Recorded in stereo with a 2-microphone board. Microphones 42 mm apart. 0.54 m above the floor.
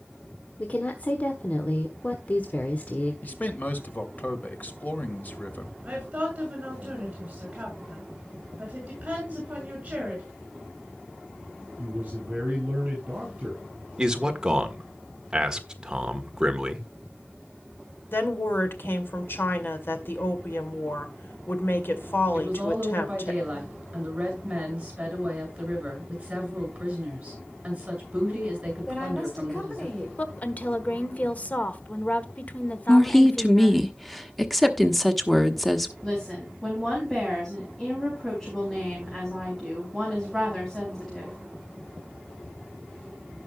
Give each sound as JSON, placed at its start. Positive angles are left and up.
{"t": 0.6, "sound": "a woman speaking", "side_deg": 40, "distance_m": 1.2}
{"t": 3.2, "sound": "a man speaking", "side_deg": 45, "distance_m": 1.9}
{"t": 5.8, "sound": "a woman speaking", "side_deg": -30, "distance_m": 6.5}
{"t": 11.8, "sound": "a man speaking", "side_deg": -40, "distance_m": 6.5}
{"t": 14.0, "sound": "a man speaking", "side_deg": -20, "distance_m": 1.4}
{"t": 18.1, "sound": "a woman speaking", "side_deg": 60, "distance_m": 2.0}
{"t": 22.3, "sound": "a woman speaking", "side_deg": -25, "distance_m": 7.5}
{"t": 28.9, "sound": "a woman speaking", "side_deg": 10, "distance_m": 2.5}
{"t": 30.2, "sound": "a woman speaking", "side_deg": 35, "distance_m": 1.3}
{"t": 32.9, "sound": "a woman speaking", "side_deg": 0, "distance_m": 1.2}
{"t": 36.0, "sound": "a woman speaking", "side_deg": 0, "distance_m": 5.0}